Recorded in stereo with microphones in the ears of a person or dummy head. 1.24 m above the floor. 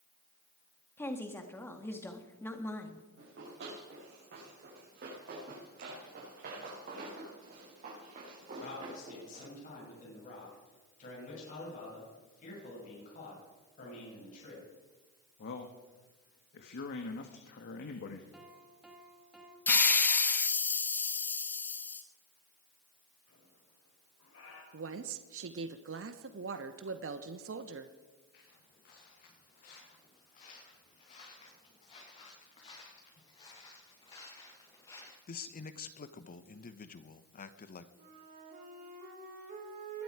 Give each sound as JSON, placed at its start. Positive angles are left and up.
{"t": 1.0, "sound": "a woman speaking", "side_deg": 15, "distance_m": 1.8}
{"t": 3.2, "sound": "running footsteps", "side_deg": -65, "distance_m": 7.5}
{"t": 8.6, "sound": "a man speaking", "side_deg": 50, "distance_m": 7.0}
{"t": 15.4, "sound": "a man speaking", "side_deg": 60, "distance_m": 1.4}
{"t": 18.3, "sound": "a piano", "side_deg": -5, "distance_m": 2.0}
{"t": 19.7, "sound": "a hiss", "side_deg": 10, "distance_m": 1.2}
{"t": 23.3, "sound": "a squeak", "side_deg": 90, "distance_m": 4.5}
{"t": 24.7, "sound": "a woman speaking", "side_deg": -70, "distance_m": 1.0}
{"t": 28.3, "sound": "footsteps", "side_deg": 55, "distance_m": 6.0}
{"t": 35.3, "sound": "a man speaking", "side_deg": 45, "distance_m": 1.0}
{"t": 38.0, "sound": "a flute", "side_deg": -50, "distance_m": 3.5}